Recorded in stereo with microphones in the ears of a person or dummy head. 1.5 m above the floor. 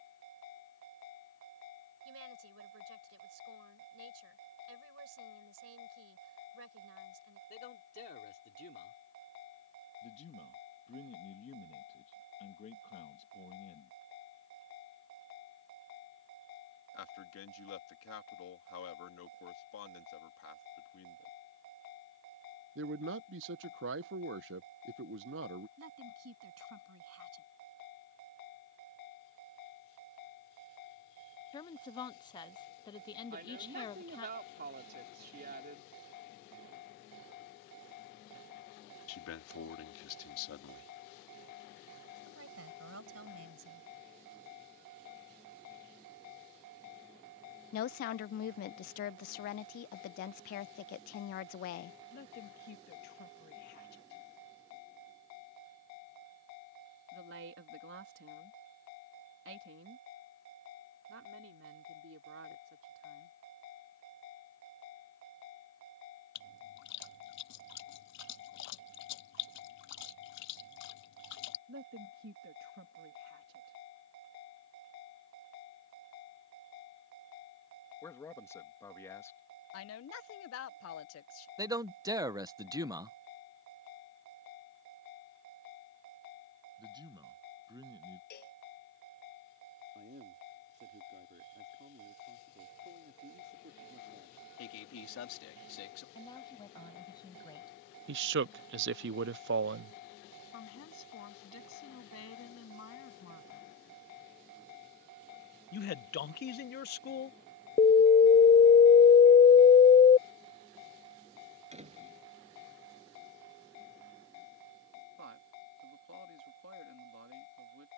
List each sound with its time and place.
2.0 s a woman speaking: 80° right
7.5 s a man speaking: 55° left (ahead or behind)
10.0 s a man speaking: 40° left (ahead or behind)
16.9 s a man speaking: 85° left
22.8 s a man speaking: 70° right (ahead or behind)
25.8 s a woman speaking: 90° right
31.5 s a woman speaking: 25° left (ahead or behind)
33.3 s a woman speaking: 50° right (ahead or behind)
39.1 s a man speaking: 80° left
42.2 s a woman speaking: 85° right
47.7 s a woman speaking: 55° left (ahead or behind)
52.1 s a woman speaking: 60° left (ahead or behind)
57.1 s a woman speaking: 70° right (ahead or behind)
61.1 s a woman speaking: 80° right
66.3 s a splash: 75° left (ahead or behind)
71.7 s a woman speaking: 70° right (ahead or behind)
78.0 s a man speaking: 20° left (ahead or behind)
79.7 s a woman speaking: 80° left
81.6 s a man speaking: 20° right (ahead or behind)
86.8 s a man speaking: 20° right (ahead or behind)
88.3 s a cowbell: 55° left (ahead or behind)
90.0 s a man speaking: 50° right (ahead or behind)
94.6 s a man speaking: 80° left
96.2 s a woman speaking: 25° left (ahead or behind)
98.1 s a man speaking: 65° right (ahead or behind)
100.5 s a woman speaking: 90° left
105.7 s a man speaking: 60° left (ahead or behind)
107.8 s an alarm: 30° left (ahead or behind)
111.7 s a door slam: 30° right (ahead or behind)
115.2 s a man speaking: 75° right (ahead or behind)